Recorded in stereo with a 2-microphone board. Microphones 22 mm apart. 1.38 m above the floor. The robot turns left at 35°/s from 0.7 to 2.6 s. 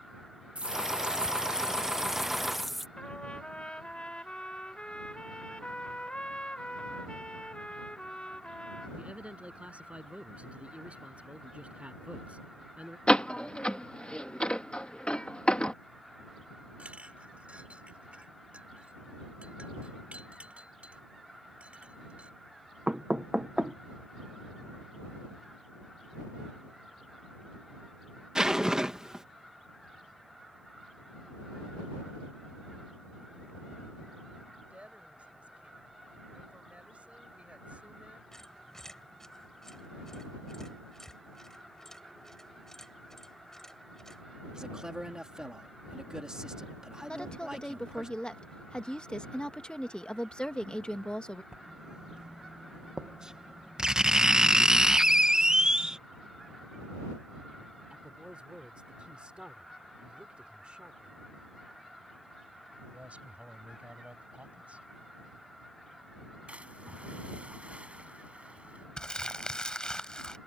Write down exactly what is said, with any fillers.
We evidently classified voters into the irresponsible who just had votes, and they're... He's a clever enough fellow and a good assistant, but I Not don't until like the day before he left had Eustace an opportunity of observing Adrian Borlsover. At the boy's words, the king started and looked at him sharply. You asked me how I make out about the pockets?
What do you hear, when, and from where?
0.6 s a running tap: 105° right; by 2.9 s 170° right
3.0 s a trumpet: 60° left (ahead or behind)
9.0 s a man speaking: 70° right (ahead or behind)
13.1 s a door slam: 55° left (ahead or behind)
16.8 s a clink: 70° right (ahead or behind)
22.9 s knocking: 45° right (ahead or behind)
28.4 s a zipper: 20° right (ahead or behind)
34.7 s a woman speaking: 75° right (ahead or behind)
38.3 s a squeak: 30° left (ahead or behind)
44.5 s a man speaking: 40° right (ahead or behind)
47.1 s a woman speaking: 55° left (ahead or behind)
51.5 s writing: 40° right (ahead or behind)
57.9 s a man speaking: 60° right (ahead or behind)
62.9 s a man speaking: 70° right (ahead or behind)
66.5 s a splash: 80° right
69.0 s crumpling: 30° left (ahead or behind)